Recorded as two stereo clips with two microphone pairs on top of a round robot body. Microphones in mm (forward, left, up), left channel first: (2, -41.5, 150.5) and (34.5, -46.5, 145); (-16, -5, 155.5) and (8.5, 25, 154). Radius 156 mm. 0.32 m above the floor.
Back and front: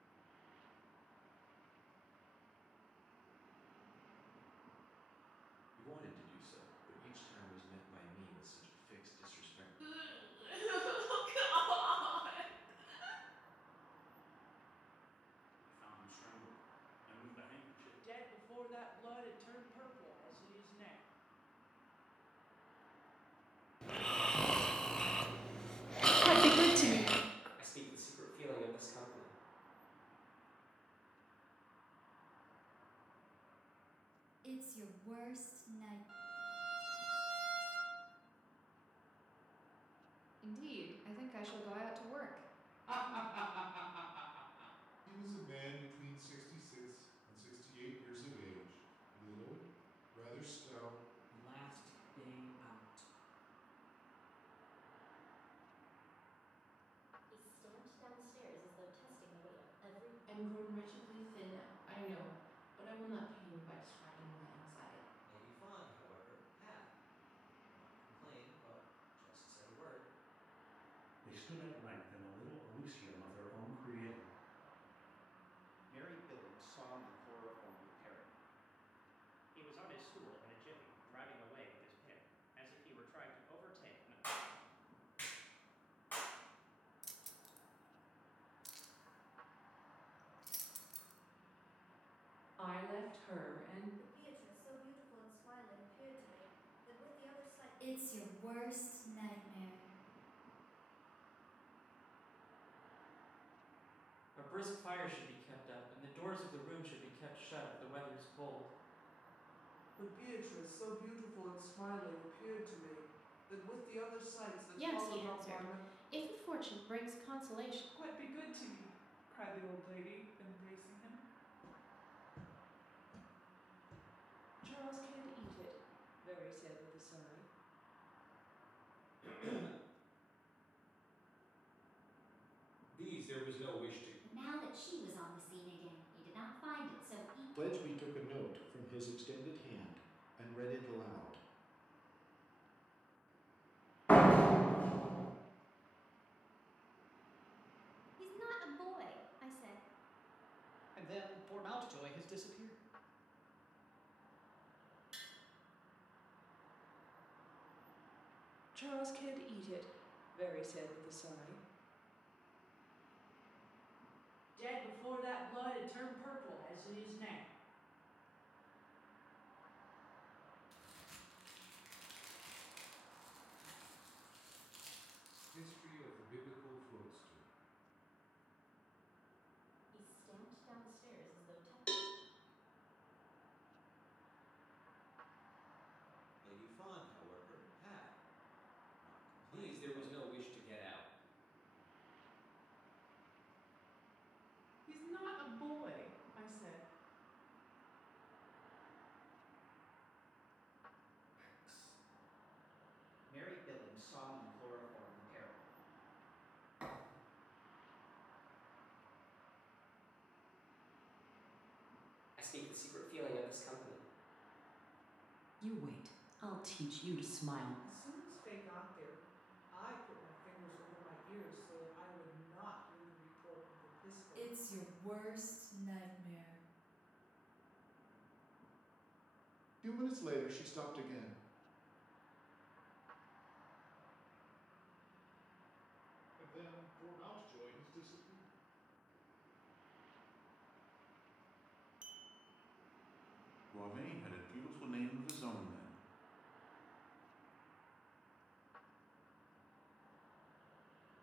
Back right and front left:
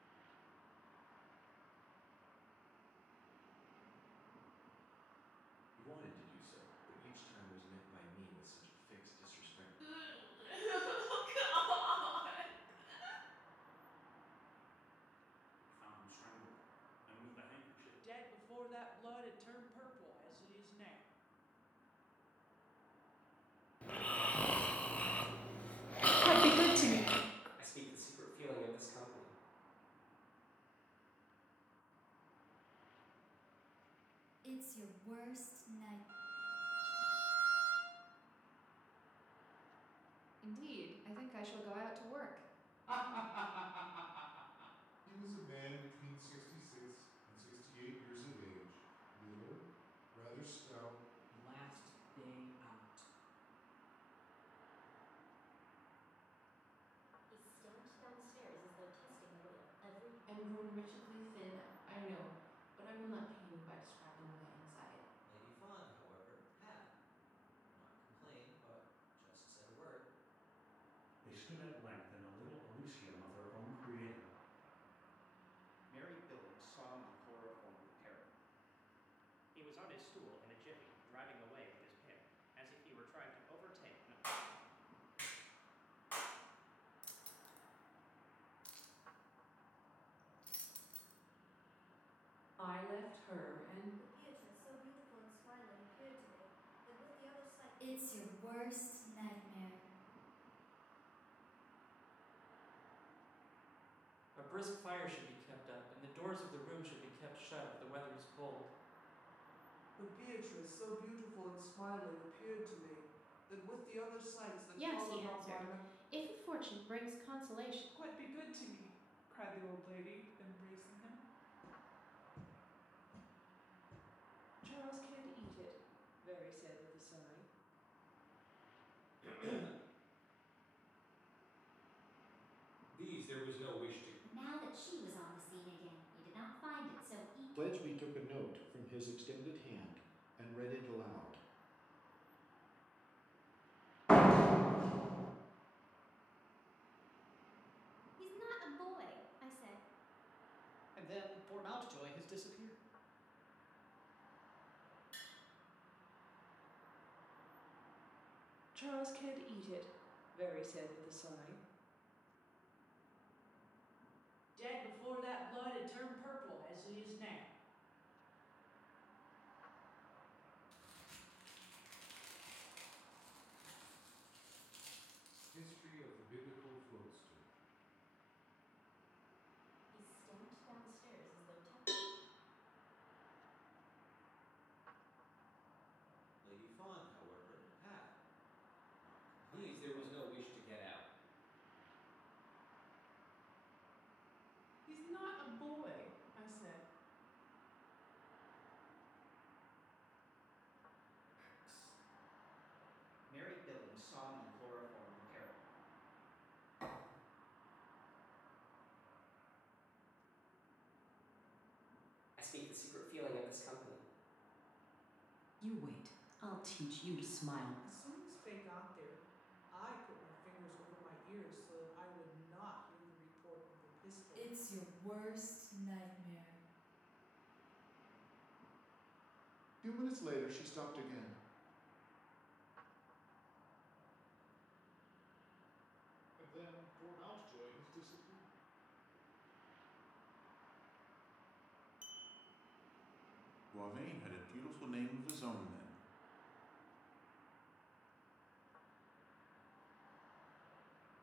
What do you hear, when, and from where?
5.8 s a man speaking: 125° right, 1.5 m
9.8 s crying: 45° right, 2 m
15.7 s a man speaking: 160° right, 1.4 m
18.0 s a woman speaking: 165° left, 0.9 m
23.8 s snoring: 110° right, 0.5 m
26.2 s a woman speaking: 140° right, 0.8 m
27.6 s a man speaking: 145° right, 1.6 m
34.4 s a woman speaking: 35° right, 1.1 m
36.1 s a violin: 75° left, 0.5 m
40.4 s a woman speaking: 30° right, 0.9 m
42.9 s laughter: 65° right, 1.7 m
45.1 s a man speaking: 85° right, 2 m
51.3 s a man speaking: 95° left, 1.5 m
57.3 s a woman speaking: 20° right, 2.5 m
60.3 s a woman speaking: 100° left, 1.6 m
65.3 s a man speaking: 135° right, 1.7 m
71.2 s a man speaking: 40° right, 2.5 m
75.9 s a man speaking: 60° right, 1.2 m
79.5 s a man speaking: 125° left, 1.0 m
84.2 s a clap: 170° right, 2 m
87.0 s keys jangling: 85° right, 0.6 m
92.6 s a woman speaking: 120° right, 1.6 m
94.0 s a woman speaking: 170° left, 2 m
97.8 s a woman speaking: straight behind, 1.8 m
104.3 s a man speaking: 125° left, 1.5 m
110.0 s a woman speaking: straight behind, 1.4 m
114.8 s a woman speaking: 35° left, 1.0 m
118.0 s a woman speaking: 175° right, 1.0 m
121.6 s footsteps: 160° right, 1.3 m; by 125.5 s 65° right, 3 m
124.6 s a woman speaking: 5° left, 0.9 m
129.2 s a cough: 115° left, 2 m
132.9 s a man speaking: 170° right, 1.6 m
134.2 s a woman speaking: 30° right, 1.6 m
137.6 s a man speaking: 85° left, 0.9 m
144.1 s a door slam: 170° left, 0.7 m
148.2 s a woman speaking: 55° right, 1.0 m
151.0 s a man speaking: 35° right, 1.0 m
155.1 s tapping: 75° right, 1.1 m
158.8 s a woman speaking: 65° left, 0.9 m
164.6 s a woman speaking: 155° left, 1.8 m
170.7 s a crack: 65° right, 1.1 m
175.5 s a man speaking: 5° left, 1.8 m
179.9 s a woman speaking: 45° right, 2 m
181.9 s a cowbell: 130° right, 0.8 m
186.4 s a man speaking: 110° right, 1.1 m
189.5 s a man speaking: 115° right, 1.4 m
194.9 s a woman speaking: 55° right, 1.3 m
201.4 s whispering: 15° right, 1.4 m
203.3 s a man speaking: 150° left, 1.3 m
206.8 s a thud: 60° right, 1.7 m
212.4 s a man speaking: 150° right, 1.3 m
215.6 s a woman speaking: 60° right, 1.0 m
217.8 s a woman speaking: 130° left, 1.5 m
224.3 s a woman speaking: 15° right, 2 m
229.8 s a man speaking: 10° right, 1.1 m
236.4 s a man speaking: 120° left, 2 m
242.0 s a clink: 5° left, 0.7 m
243.7 s a man speaking: 135° left, 0.9 m
245.3 s scissors: 40° left, 0.6 m